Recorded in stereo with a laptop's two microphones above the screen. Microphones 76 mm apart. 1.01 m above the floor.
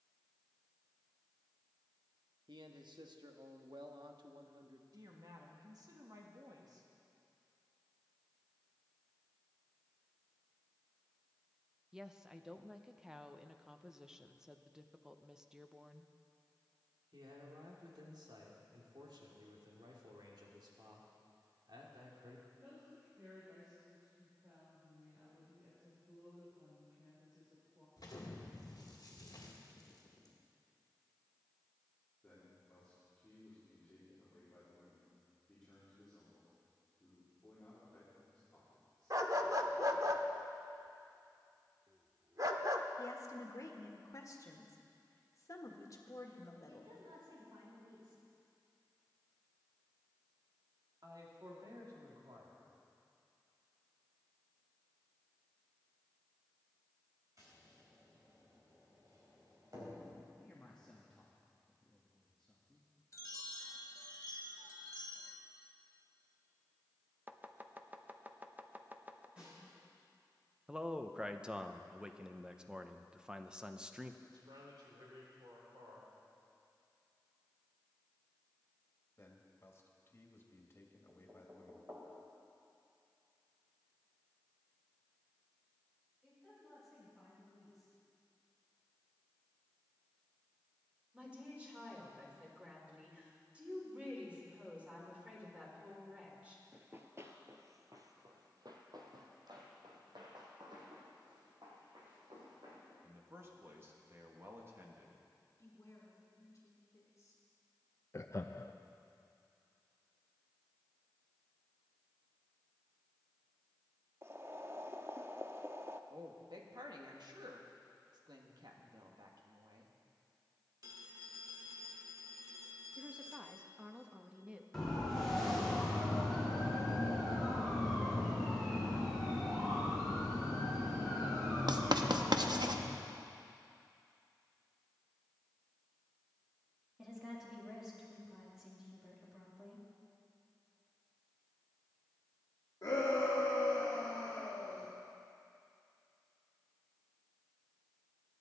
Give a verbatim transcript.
He and his sister own well on to one hundred. Dear madam, consider my boys. Yes, I don't like a cow in a composition, said the difficult Miss Dearborn. He had arrived within sight, and fortunately within rifle range of the spot, at that critical. No such paradise is to be found in reality as is glowed upon the canvases of Qua. Then, whilst tea was being taken away by the women, he turned to his uncle, who, pulling out a pipe from his pocket, said solemnly, He asked him a great many questions, some of which bored him a It little. does not signify in the least. I forbear to inquire. Hear my son talk, said the overlord softly. Hello, cried Tom, awakening the next morning to find the sun streaming. It's granted too heavy for our car. Then, whilst tea was being taken away by the women. It does not signify in the least. My dear child, I said grandly, do you really suppose I'm afraid of that poor wretch? In the first place, they are well attended. Beware of fainting fits. Oh, big party, I'm sure, exclaimed Cap'n Bill, backing away. To her surprise, Arnold already knew. It has got to be risked, replied Saint Hubert abruptly.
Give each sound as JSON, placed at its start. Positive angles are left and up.
{"t": 2.5, "sound": "a man speaking", "side_deg": -75, "distance_m": 1.2}
{"t": 4.9, "sound": "a woman speaking", "side_deg": -55, "distance_m": 1.3}
{"t": 11.9, "sound": "a woman speaking", "side_deg": -10, "distance_m": 0.6}
{"t": 17.1, "sound": "a man speaking", "side_deg": -75, "distance_m": 2.5}
{"t": 22.6, "sound": "a woman speaking", "side_deg": -35, "distance_m": 3.0}
{"t": 28.0, "sound": "an explosion", "side_deg": 55, "distance_m": 1.9}
{"t": 32.2, "sound": "a man speaking", "side_deg": 10, "distance_m": 3.0}
{"t": 39.1, "sound": "a dog barking", "side_deg": -50, "distance_m": 0.8}
{"t": 43.0, "sound": "a woman speaking", "side_deg": 45, "distance_m": 1.6}
{"t": 46.7, "sound": "a woman speaking", "side_deg": -80, "distance_m": 5.0}
{"t": 51.0, "sound": "a man speaking", "side_deg": -55, "distance_m": 2.5}
{"t": 57.4, "sound": "tapping", "side_deg": -50, "distance_m": 5.0}
{"t": 60.4, "sound": "a man speaking", "side_deg": 10, "distance_m": 1.3}
{"t": 63.1, "sound": "a chime", "side_deg": 45, "distance_m": 1.4}
{"t": 67.3, "sound": "chopping", "side_deg": -25, "distance_m": 0.8}
{"t": 69.4, "sound": "a snare drum", "side_deg": -15, "distance_m": 5.5}
{"t": 70.7, "sound": "a man speaking", "side_deg": -10, "distance_m": 0.7}
{"t": 74.2, "sound": "a man speaking", "side_deg": -75, "distance_m": 3.5}
{"t": 79.2, "sound": "a man speaking", "side_deg": 30, "distance_m": 2.0}
{"t": 81.1, "sound": "knocking", "side_deg": -35, "distance_m": 3.0}
{"t": 86.2, "sound": "a woman speaking", "side_deg": 0, "distance_m": 5.5}
{"t": 91.1, "sound": "a woman speaking", "side_deg": -15, "distance_m": 4.0}
{"t": 96.7, "sound": "running footsteps", "side_deg": -25, "distance_m": 1.0}
{"t": 103.0, "sound": "a man speaking", "side_deg": -35, "distance_m": 1.6}
{"t": 105.6, "sound": "a woman speaking", "side_deg": 45, "distance_m": 3.5}
{"t": 108.1, "sound": "laughter", "side_deg": 40, "distance_m": 0.6}
{"t": 114.2, "sound": "boiling", "side_deg": -35, "distance_m": 0.7}
{"t": 116.1, "sound": "a woman speaking", "side_deg": -70, "distance_m": 1.7}
{"t": 120.8, "sound": "a phone ringing", "side_deg": -50, "distance_m": 1.4}
{"t": 123.0, "sound": "a woman speaking", "side_deg": -15, "distance_m": 1.2}
{"t": 124.7, "sound": "a siren", "side_deg": 5, "distance_m": 3.0}
{"t": 131.7, "sound": "writing", "side_deg": -70, "distance_m": 0.7}
{"t": 137.0, "sound": "a woman speaking", "side_deg": -5, "distance_m": 2.0}
{"t": 142.8, "sound": "a shout", "side_deg": 50, "distance_m": 1.9}